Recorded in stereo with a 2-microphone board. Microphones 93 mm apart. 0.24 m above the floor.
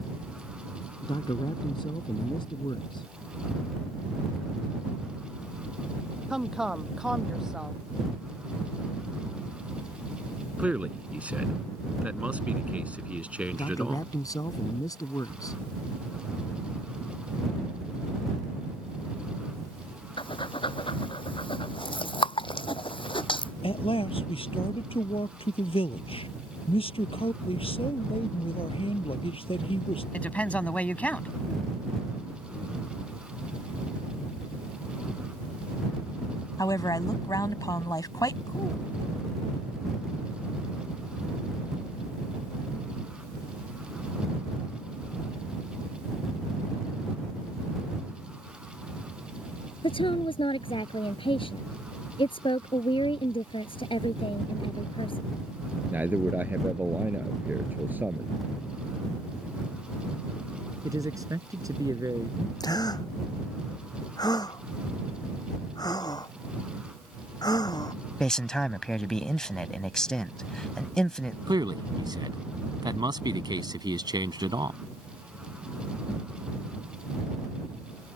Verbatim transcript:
The doctor wrapped himself in a mist of words. Come, come, calm yourself. Clearly, he said. That must be the case if he has changed at all. The doctor wrapped himself in a mist of words. At last, we started to walk to the village. Mister Copley so laden with our hand luggage that he was... It depends on the way you count. However, I look round upon life quite cool. The tone was not exactly impatient. It spoke a weary indifference to everything and every person. Neither would I have Evelina up here till summer. It is expected to be a very... Space and time appear to be infinite in extent, an infinite... Clearly, he said. That must be the case if he has changed at all.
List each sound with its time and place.
1.0 s a man speaking: 60° left (ahead or behind)
6.3 s a woman speaking: 5° right (ahead or behind)
10.6 s a man speaking: 15° right (ahead or behind)
13.5 s a man speaking: 40° left (ahead or behind)
20.2 s breathing: 65° left (ahead or behind)
23.6 s a man speaking: 80° left
30.1 s a woman speaking: 15° left (ahead or behind)
36.6 s a woman speaking: 40° left (ahead or behind)
49.8 s a woman speaking: 70° left (ahead or behind)
55.9 s a man speaking: 20° right (ahead or behind)
60.8 s a man speaking: 40° right (ahead or behind)
62.6 s a gasp: 45° left (ahead or behind)
68.2 s a man speaking: 5° left (ahead or behind)
71.5 s a man speaking: 50° right (ahead or behind)